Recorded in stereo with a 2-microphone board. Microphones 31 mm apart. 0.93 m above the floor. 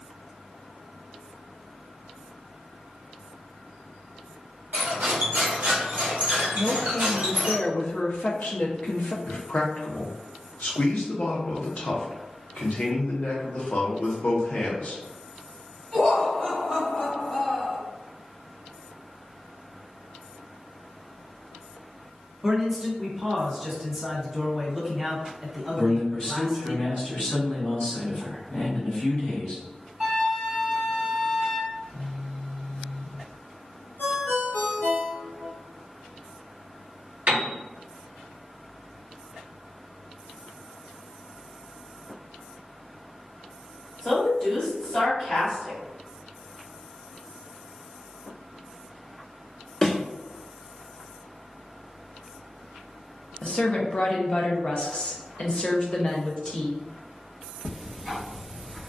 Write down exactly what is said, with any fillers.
No pain was there with her affectionate confection. If practicable, squeeze the bottom of the tuft containing the neck of the funnel with both hands. For an instant, we paused just inside the doorway, looking out at the ugly. For in pursuit, her master suddenly lost sight of her, and in a few days. So deuced sarcastic. A servant brought in buttered rusks and served the men with tea.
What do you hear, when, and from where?
4.7 s cutlery clinking: 70° right (ahead or behind), 0.8 m
6.5 s a woman speaking: 65° left (ahead or behind), 0.5 m
9.2 s a man speaking: 55° left (ahead or behind), 0.7 m
15.9 s laughter: 35° left (ahead or behind), 1.5 m
22.4 s a man speaking: 10° right (ahead or behind), 0.6 m
25.8 s a man speaking: 40° left (ahead or behind), 1.4 m
30.0 s a flute: 30° right (ahead or behind), 1.2 m
31.7 s a phone buzzing: 50° left (ahead or behind), 1.1 m
34.0 s a ringtone: 65° left (ahead or behind), 0.8 m
37.3 s a piano: 60° right (ahead or behind), 1.1 m
44.0 s a woman speaking: 25° left (ahead or behind), 1.4 m
49.8 s a thud: 15° left (ahead or behind), 1.1 m
53.4 s a woman speaking: 40° left (ahead or behind), 0.5 m
57.6 s ticking: 15° right (ahead or behind), 1.0 m